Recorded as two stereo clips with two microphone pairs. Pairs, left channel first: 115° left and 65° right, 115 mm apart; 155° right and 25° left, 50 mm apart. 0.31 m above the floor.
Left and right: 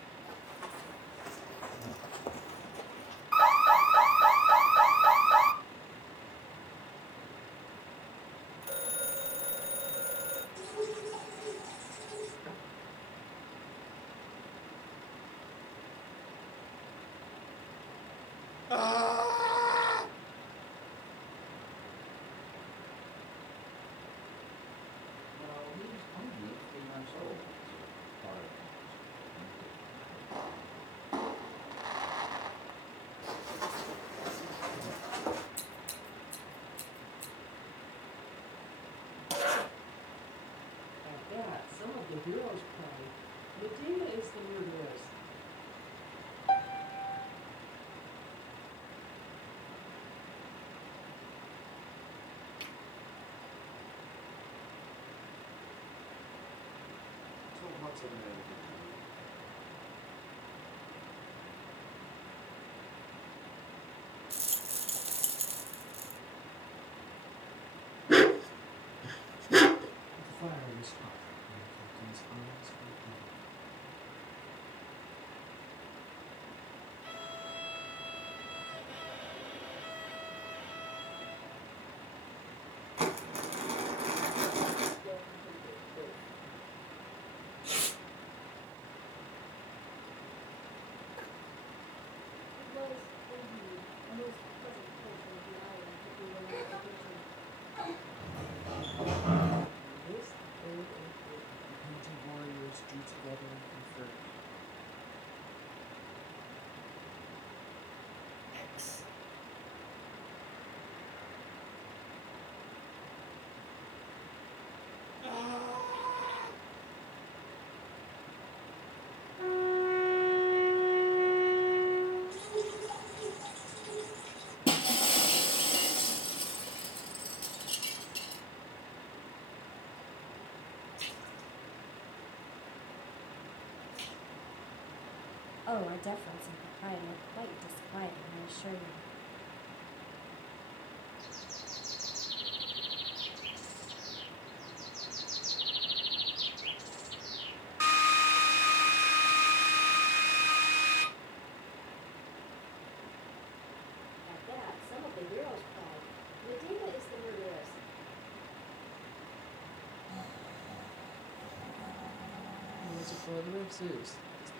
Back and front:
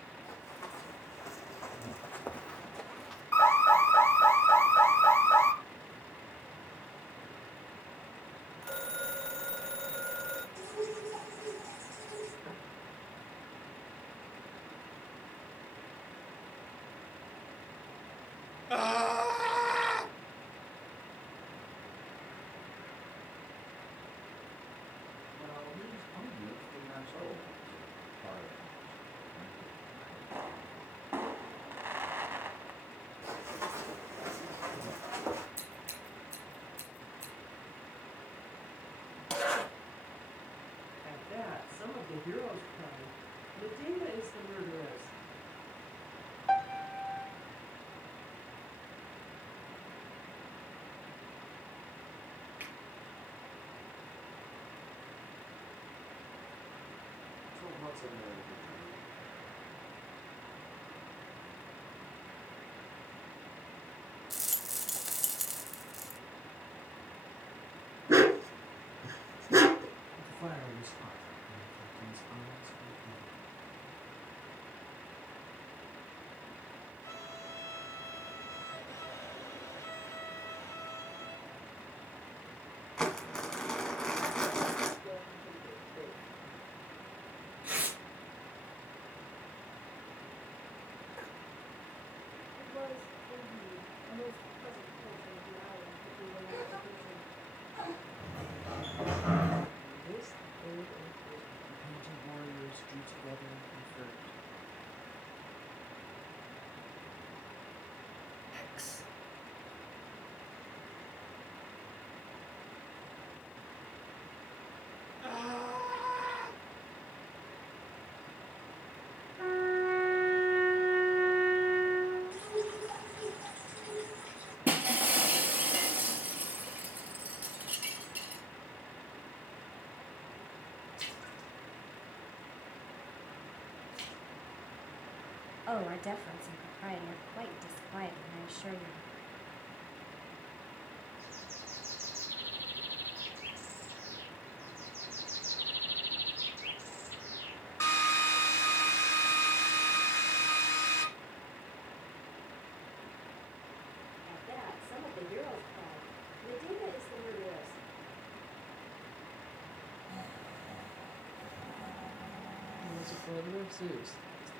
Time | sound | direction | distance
0.2 | running footsteps | 125° right | 1.9 m
3.3 | an alarm | 150° right | 1.2 m
8.6 | a phone ringing | 80° right | 1.8 m
10.6 | dripping | 5° left | 4.5 m
12.4 | knocking | 15° left | 3 m
18.7 | a scream | 125° left | 1.2 m
25.3 | a man speaking | 20° right | 2.5 m
30.3 | a pop | 10° right | 0.9 m
33.2 | running footsteps | 5° right | 3.5 m
35.6 | scissors | 5° left | 3 m
39.3 | a zipper | 80° right | 4 m
41.0 | a woman speaking | 25° right | 4 m
46.5 | a piano | 125° left | 0.8 m
52.6 | a finger snap | 25° right | 5.5 m
57.5 | a man speaking | 25° left | 3 m
64.3 | a rattle | 60° right | 0.5 m
68.1 | a dog barking | 30° left | 1.7 m
70.2 | a man speaking | 25° right | 4 m
77.0 | a violin | 140° right | 1.9 m
83.0 | crumpling | 80° right | 2.5 m
85.0 | tearing paper | 35° right | 5 m
91.2 | a running tap | 20° right | 6 m
92.6 | a woman speaking | 20° right | 2.5 m
96.5 | a gasp | 40° left | 5.5 m
98.2 | a sliding door | 35° right | 5 m
99.8 | a woman speaking | 80° right | 1.0 m
101.7 | a woman speaking | 175° left | 1.4 m
108.5 | whispering | 70° right | 3 m
115.2 | a scream | 45° right | 4.5 m
119.4 | a trumpet | 40° right | 2.5 m
122.3 | dripping | 30° right | 2 m
124.7 | breaking glass | 75° left | 1.7 m
131.0 | a splash | 45° right | 4 m
135.7 | a woman speaking | 95° left | 1.5 m
141.2 | a bird | 10° right | 5.5 m
147.8 | a drill | 130° right | 2.0 m
154.2 | a woman speaking | 5° right | 5.5 m
160.1 | snoring | 25° right | 3.5 m
162.8 | a woman speaking | 30° left | 0.8 m